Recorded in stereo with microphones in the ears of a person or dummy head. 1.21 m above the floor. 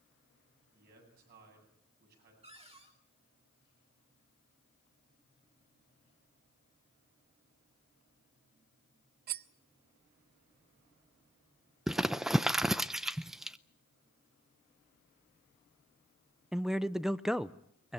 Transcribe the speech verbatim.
the ebb tide which had And where did the goat go?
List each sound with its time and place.
0.7 s a man speaking: 50° right (ahead or behind), 9 m
2.4 s a cupboard door: 25° right (ahead or behind), 2.5 m
9.3 s cutlery clinking: 45° right (ahead or behind), 0.5 m
11.9 s crumpling: 5° right (ahead or behind), 0.6 m
16.5 s a man speaking: centre (ahead or behind), 0.6 m